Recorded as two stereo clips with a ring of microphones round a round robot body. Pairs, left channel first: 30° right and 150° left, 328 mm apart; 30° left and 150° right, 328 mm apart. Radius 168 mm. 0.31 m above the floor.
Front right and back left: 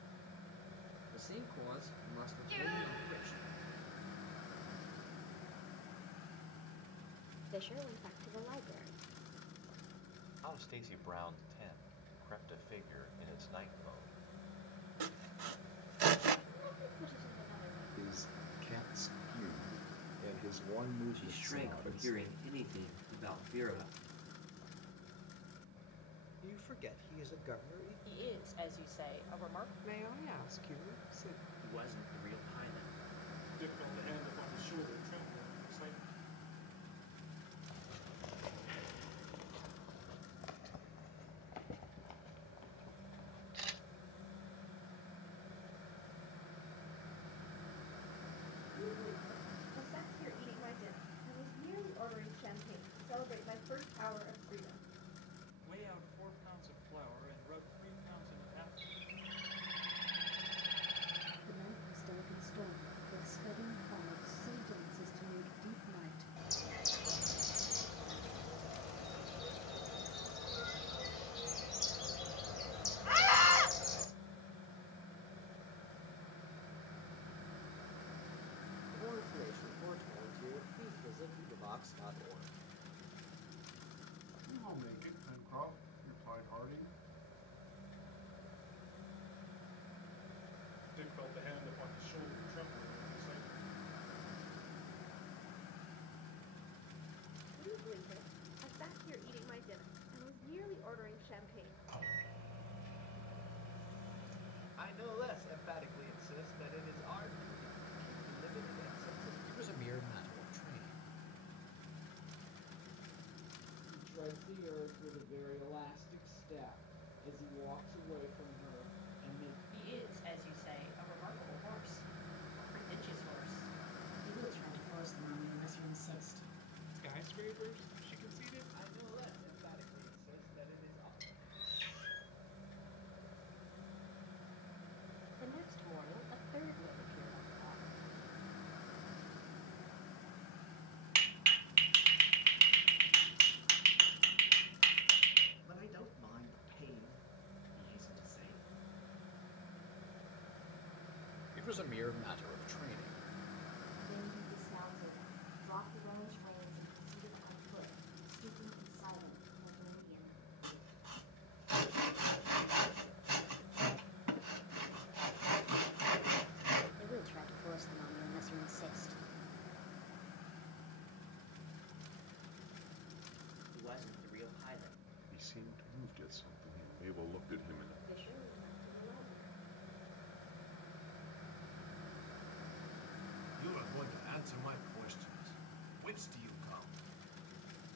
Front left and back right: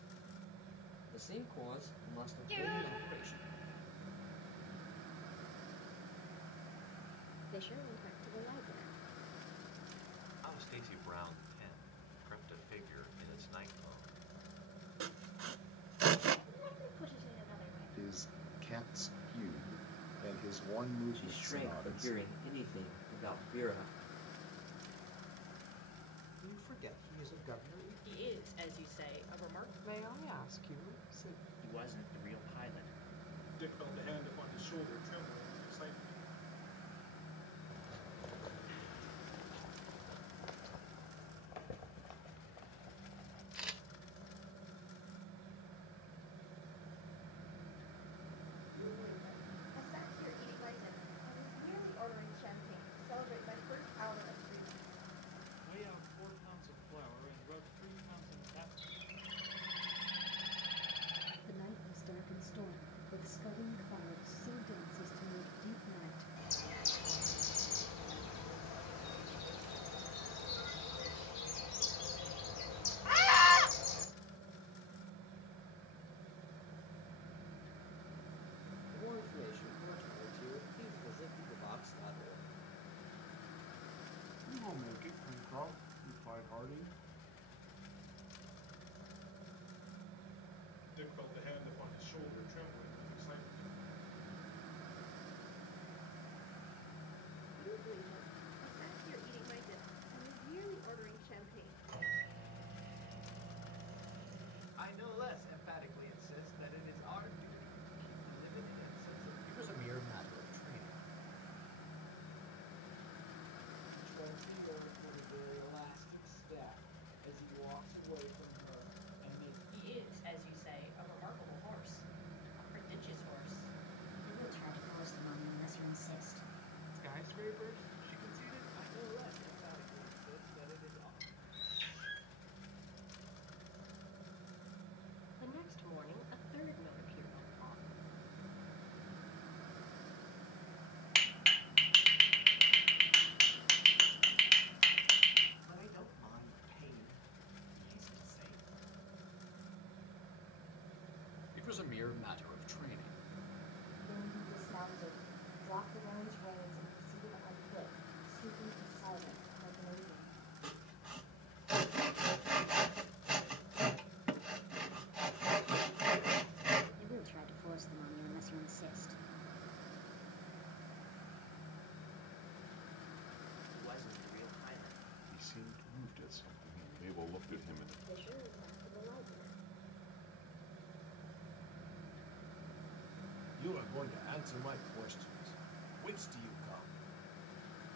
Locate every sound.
1.1 s a man speaking: 100° left, 1.8 m
2.5 s singing: 130° left, 2.5 m
7.5 s a woman speaking: 60° left, 1.6 m
10.4 s a man speaking: 45° left, 1.6 m
15.0 s sawing: 160° left, 0.7 m
16.5 s a woman speaking: 85° left, 6 m
18.0 s a man speaking: 125° left, 1.5 m
21.1 s a man speaking: 90° left, 5 m
26.4 s a man speaking: 30° right, 1.6 m
28.1 s a woman speaking: 40° left, 1.5 m
29.8 s a woman speaking: 30° right, 1.3 m
31.6 s a man speaking: 95° left, 2.5 m
33.6 s a man speaking: 85° left, 5 m
37.7 s footsteps: 80° right, 0.7 m; by 43.4 s 45° left, 2.5 m
43.5 s a camera shutter: 120° left, 1.6 m
48.7 s a woman speaking: 45° left, 9.5 m
55.6 s a man speaking: 95° left, 2.5 m
58.8 s a bird: 105° left, 3.5 m
61.5 s a woman speaking: 85° left, 5 m
66.4 s a bird: 60° left, 6 m
73.0 s a scream: 65° left, 2.5 m
78.9 s a man speaking: 80° left, 1.7 m
84.5 s a man speaking: 125° left, 2.5 m
90.9 s a man speaking: 65° left, 6.5 m
97.6 s a woman speaking: 50° left, 1.3 m
101.9 s a microwave: 155° left, 1.4 m
104.8 s a man speaking: 60° left, 3.5 m
109.5 s a man speaking: 70° right, 1.1 m
113.9 s a woman speaking: 45° left, 7 m
119.7 s a woman speaking: 60° left, 6 m
124.2 s a woman speaking: 50° left, 7 m
127.0 s a man speaking: 75° right, 1.3 m
128.7 s a man speaking: 110° left, 4 m
131.2 s a bird: 50° left, 4 m
135.4 s a woman speaking: 70° left, 3 m
141.2 s a clap: 120° left, 1.8 m
145.7 s a man speaking: 50° left, 5.5 m
151.6 s a man speaking: 55° left, 1.6 m
154.0 s a woman speaking: 110° left, 2.5 m
160.6 s sawing: 125° left, 2.5 m
167.0 s a woman speaking: 125° right, 0.9 m
173.7 s a man speaking: 70° left, 5 m
175.3 s a man speaking: 95° left, 1.9 m
178.1 s a woman speaking: 100° left, 6 m
183.6 s a man speaking: 135° left, 1.7 m